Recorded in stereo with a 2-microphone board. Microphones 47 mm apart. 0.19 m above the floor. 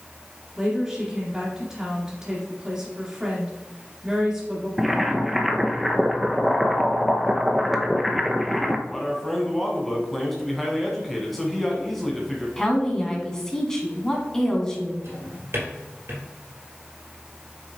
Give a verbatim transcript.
Later, she came back to town to take the place of her friend, Mary Swivel. But our friend the Wogglebug claims to be highly educated, so he ought easily to figure... Tell me, I beseech you, what ails you?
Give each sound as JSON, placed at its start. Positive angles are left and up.
{"t": 0.6, "sound": "a woman speaking", "side_deg": -15, "distance_m": 1.5}
{"t": 4.8, "sound": "boiling", "side_deg": -5, "distance_m": 0.7}
{"t": 8.9, "sound": "a man speaking", "side_deg": 5, "distance_m": 1.9}
{"t": 12.6, "sound": "a woman speaking", "side_deg": 15, "distance_m": 1.6}
{"t": 15.0, "sound": "a drawer", "side_deg": -75, "distance_m": 2.5}